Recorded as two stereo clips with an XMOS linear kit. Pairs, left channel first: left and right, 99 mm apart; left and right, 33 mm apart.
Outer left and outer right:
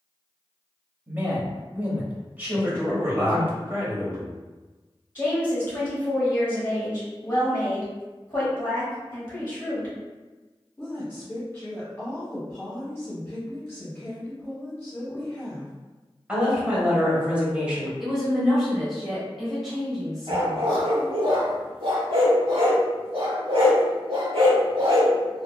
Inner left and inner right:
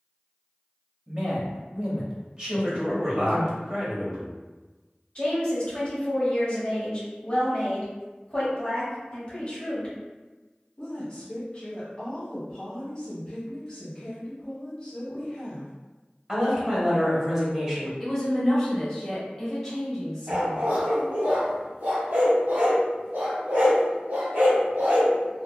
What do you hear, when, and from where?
1.1 s a man speaking: 20° right (ahead or behind), 0.9 m
2.5 s a man speaking: 25° right (ahead or behind), 1.0 m
5.2 s a woman speaking: 25° left (ahead or behind), 1.0 m
10.8 s a woman speaking: 25° left (ahead or behind), 1.2 m
16.3 s a woman speaking: 10° right (ahead or behind), 1.1 m
18.0 s a woman speaking: centre (ahead or behind), 0.9 m
20.3 s a dog barking: 60° right (ahead or behind), 0.8 m